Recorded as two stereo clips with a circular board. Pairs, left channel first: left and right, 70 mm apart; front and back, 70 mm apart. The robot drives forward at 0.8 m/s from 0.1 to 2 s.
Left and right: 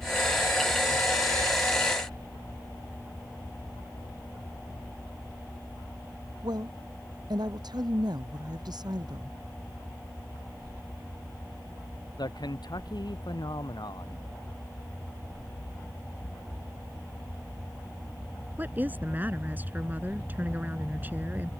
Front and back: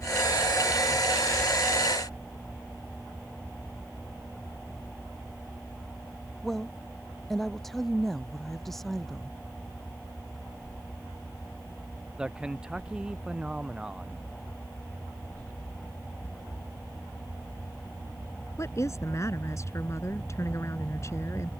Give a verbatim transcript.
Well, and I will tell you now what I have decided on. The Kentucky Phenomenon. What is the matter? Asked her mother, turning around in her chair and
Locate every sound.
6.4 s a woman speaking: 85° right
12.2 s a man speaking: 100° left
18.6 s a woman speaking: 30° right